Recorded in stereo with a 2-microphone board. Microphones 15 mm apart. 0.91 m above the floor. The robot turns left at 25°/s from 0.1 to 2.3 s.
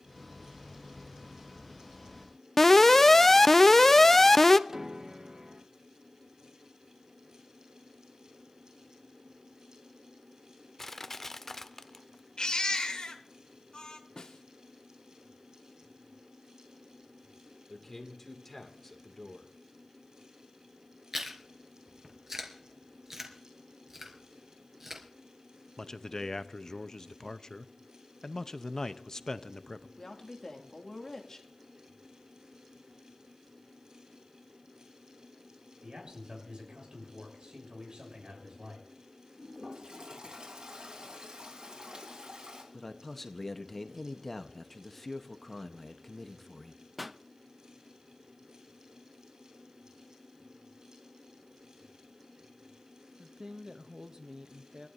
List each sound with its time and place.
2.6 s an alarm: 20° left (ahead or behind), 0.6 m
4.7 s a piano: 35° right (ahead or behind), 0.5 m
10.8 s crushing: 25° left (ahead or behind), 0.6 m
12.4 s a baby crying: 80° left, 2 m
14.2 s a snare drum: 55° left (ahead or behind), 0.6 m
17.7 s a man speaking: 25° left (ahead or behind), 2.5 m
21.1 s chewing: 20° right (ahead or behind), 2.5 m
25.8 s a man speaking: 40° left (ahead or behind), 0.7 m
30.0 s a woman speaking: 40° left (ahead or behind), 2 m
35.8 s a man speaking: 80° right, 6.5 m
39.4 s a toilet flushing: 80° right, 3.5 m
42.7 s a man speaking: 20° left (ahead or behind), 1.0 m
47.0 s a pop: 10° right (ahead or behind), 0.5 m
53.2 s a woman speaking: 50° right (ahead or behind), 0.7 m